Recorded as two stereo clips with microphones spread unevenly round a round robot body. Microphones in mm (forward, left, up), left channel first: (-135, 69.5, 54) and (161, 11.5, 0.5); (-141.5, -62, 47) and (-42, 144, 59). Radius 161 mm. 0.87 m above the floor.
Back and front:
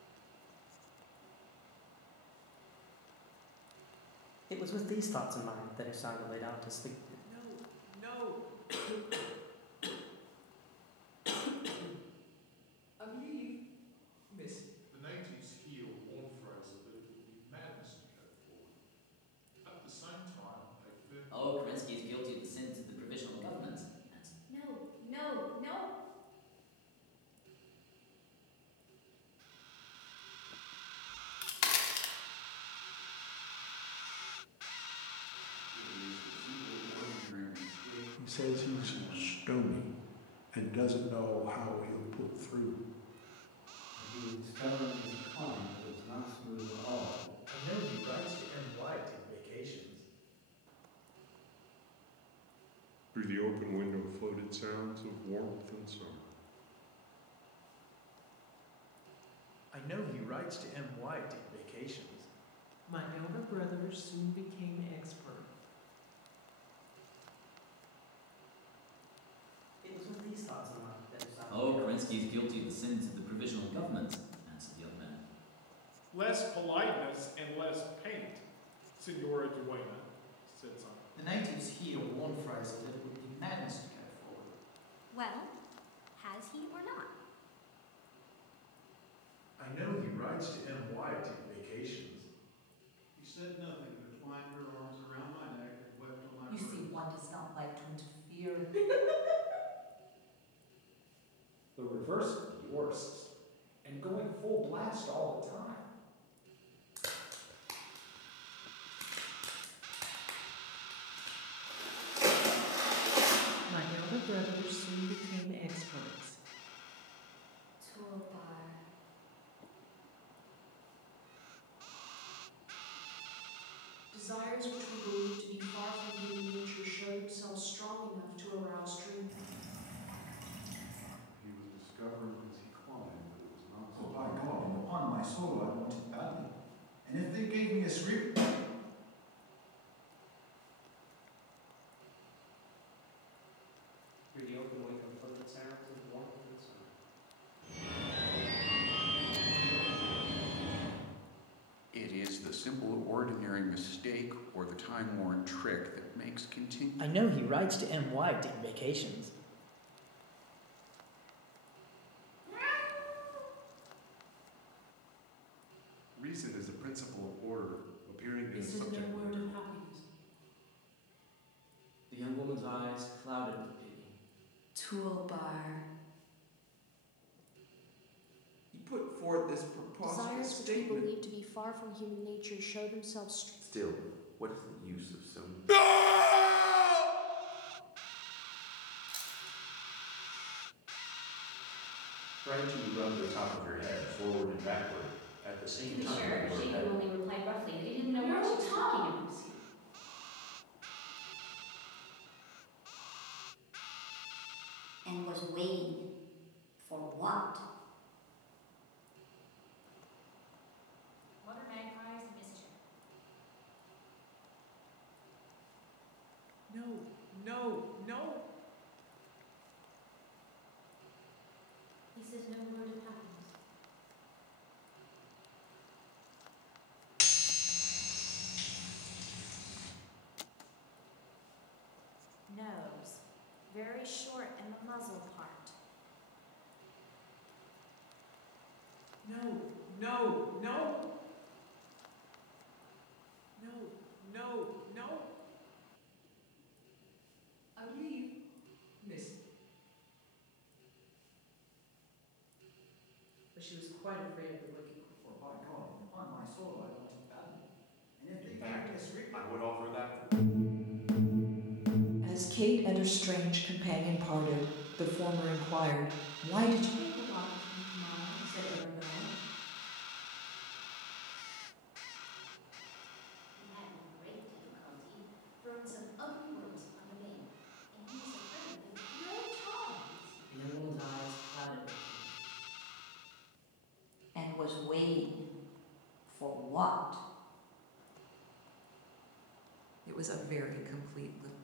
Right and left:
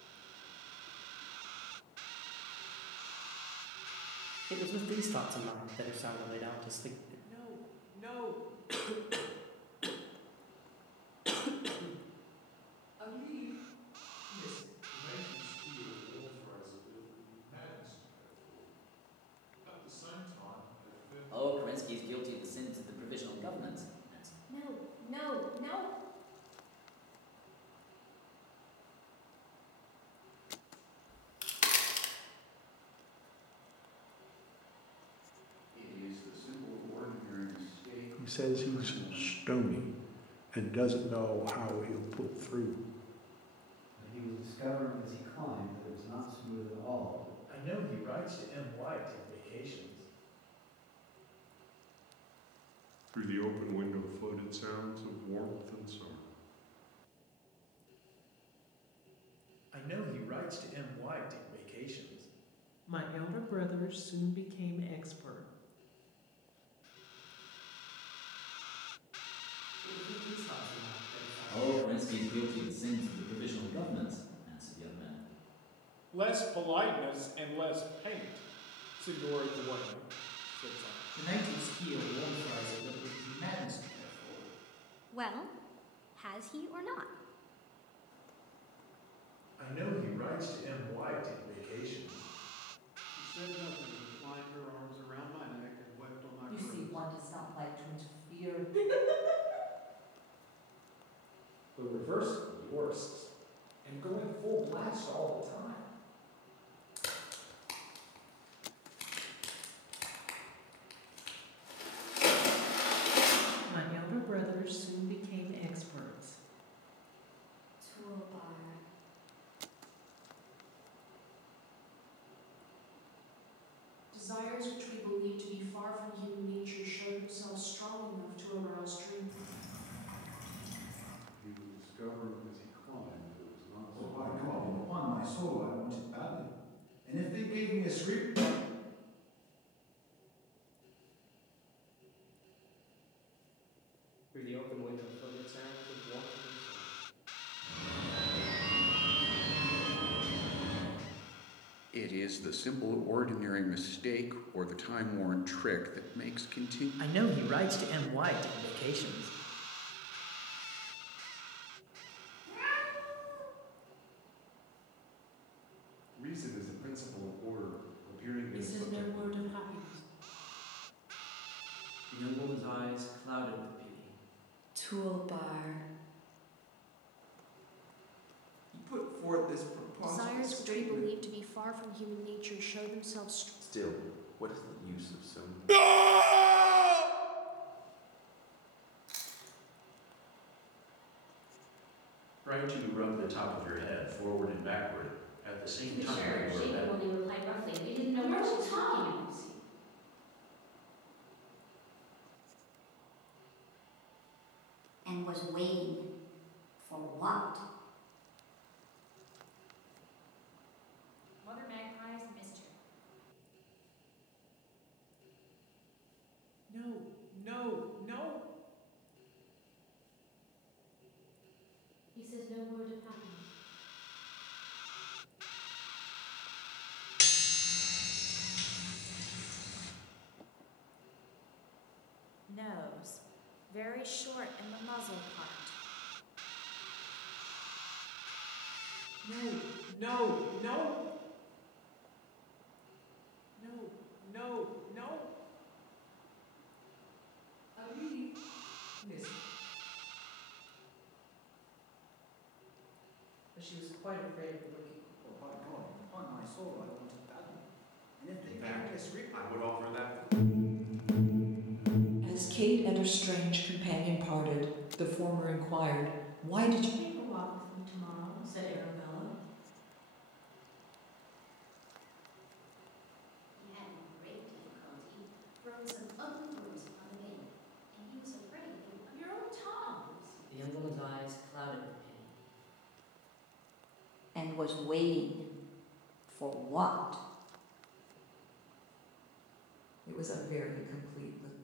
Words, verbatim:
It was with these thoughts in mind that I started to lay down to sleep. No, no. Ali. Yes, making steel warfare is a bit of madness to go for. At the same time, I feel... Oh, Kerensky is guilty of the sins of the provisional government. No, no, no. He says he's stony and doesn't know how he'll put through. He discovered his comment was not smooth at all. I know he writes to M. White in vacations. Through the open window floated sounds of warmth and summer. I know he writes to M. White in vacations. My elder brother soon became expert. Oh, Kerensky is guilty of the sins of the provisional government, answered the young man. Less politeness and less paint, Signora Duena, said Simon. The native skill warfare a little bit of madness to care for. Well, has he or not? I know he writes to M. White in vacations. She said nothing, reclined her arms around my neck and wept on my You see, one does not like to interfere. The reverse of the worst, and going full blast all the time. My elder brothers soon became experts. Toolbar. Desires which we believe to be far from human nature showed themselves strong enough to arouse strength. He was discovered as he climbed, but it was not so high calling. Upon my soul, I wanted badly. And if they gave me a script, through the open window, floated sounds of walking. It is the simple, ordinary mistake or the time-worn trick that makes continue. I know he writes to M. White in vacations. Reason is a principle of order, appearing in subject. This is no word of happiness. The young woman's eyes clouded with pity. Toolbar. He put forth this preposterous Desires which we believe to be far from human nature show themselves. Still, what is the use of so many? No! Try to rub the top of your head forward and backward at the same to time. Sure, Jacob only replied roughly. They didn't know what he was talking about. And was waiting for what? Mother Magpie's mischief. No, no, no. He says no word of happiness. Nose, very short in the muzzle part. No, no, no. No, no, no. Ali, listen. But she was quite afraid of looking for by God. On my soul, I wanted that. And if they gave us reap, I would offer that. As Kate and her strange companion parted, the former inquired, "Why did you take a walk from tomorrow?" said Arabella. He had great difficulty throwing some ugly words on the name, and he was afraid of no tongues. The young woman's eyes clouded. And was waiting for what? It was a very complete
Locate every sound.
4.5 s a man speaking: 80° left, 0.8 m
7.2 s a woman speaking: 25° right, 0.8 m
8.7 s a cough: 160° left, 1.0 m
13.0 s a woman speaking: 85° left, 2.5 m
14.9 s a man speaking: 15° left, 1.7 m
21.3 s a man speaking: 140° left, 1.6 m
24.5 s a woman speaking: 170° left, 1.2 m
31.1 s a crack: 175° right, 0.9 m
35.7 s a man speaking: 25° left, 1.8 m
38.2 s a man speaking: 160° left, 0.7 m
44.0 s a man speaking: 5° right, 2.5 m
47.5 s a man speaking: 25° right, 1.1 m
53.1 s a man speaking: 40° left, 0.6 m
59.7 s a man speaking: 65° left, 1.0 m
62.9 s a woman speaking: 145° right, 0.6 m
69.8 s a man speaking: 45° left, 2.5 m
71.5 s a man speaking: 40° right, 1.3 m
76.1 s a man speaking: 125° left, 0.8 m
81.2 s a man speaking: 165° right, 1.7 m
85.1 s a woman speaking: 155° left, 0.7 m
89.6 s a man speaking: 110° left, 1.9 m
93.2 s a man speaking: 155° left, 1.3 m
96.5 s a woman speaking: 20° right, 1.6 m
98.7 s a giggle: 45° left, 2.5 m
101.8 s a man speaking: 10° left, 1.0 m
107.0 s a crack: 100° right, 0.6 m
113.7 s a woman speaking: 25° left, 0.7 m
117.8 s a woman speaking: 75° left, 2.5 m
124.1 s a woman speaking: 40° left, 2.0 m
129.3 s dripping: 75° right, 0.9 m
131.3 s a man speaking: 10° left, 2 m
133.9 s a man speaking: 5° right, 2 m
138.4 s a snare drum: 65° left, 2.5 m
144.3 s a man speaking: 170° left, 1.3 m
147.6 s a phone ringing: 55° left, 1.1 m
151.9 s a man speaking: 160° right, 0.6 m
157.0 s a man speaking: 55° left, 0.5 m
162.4 s a cat meowing: 40° left, 1.6 m
166.2 s a man speaking: straight ahead, 0.9 m
168.5 s a woman speaking: 130° left, 1.6 m
172.1 s a man speaking: 60° left, 1.3 m
174.8 s a woman speaking: 120° left, 1.1 m
178.7 s a woman speaking: 30° left, 1.0 m
180.0 s a woman speaking: 85° left, 0.7 m
183.6 s a man speaking: 65° right, 0.7 m
185.7 s a scream: 115° left, 0.5 m
189.1 s chewing: 60° left, 0.8 m
192.4 s a man speaking: 70° left, 1.6 m
195.9 s a woman speaking: 50° left, 2.5 m
198.1 s a woman speaking: straight ahead, 1.1 m
205.1 s a woman speaking: 55° left, 1.5 m
211.4 s a woman speaking: 125° left, 2 m
216.7 s a woman speaking: 10° left, 0.6 m
222.2 s a woman speaking: 25° right, 1.3 m
227.2 s a chime: 155° right, 0.7 m
232.5 s a woman speaking: 135° right, 0.6 m
239.2 s a woman speaking: 130° left, 2 m
243.6 s a woman speaking: 35° right, 0.6 m
247.8 s a woman speaking: straight ahead, 1.6 m
253.6 s a woman speaking: 30° right, 1.1 m
255.2 s a man speaking: 155° left, 1.9 m
258.4 s a man speaking: 95° left, 1.7 m
260.3 s an alarm: 145° right, 1.1 m
262.2 s a woman speaking: 20° left, 0.8 m
267.0 s a woman speaking: 40° left, 2.5 m
273.6 s a woman speaking: 115° left, 3 m
279.1 s a woman speaking: 95° left, 2.5 m
280.5 s a man speaking: 175° left, 2.0 m
284.4 s a woman speaking: 155° left, 0.7 m
290.1 s a woman speaking: 40° right, 0.6 m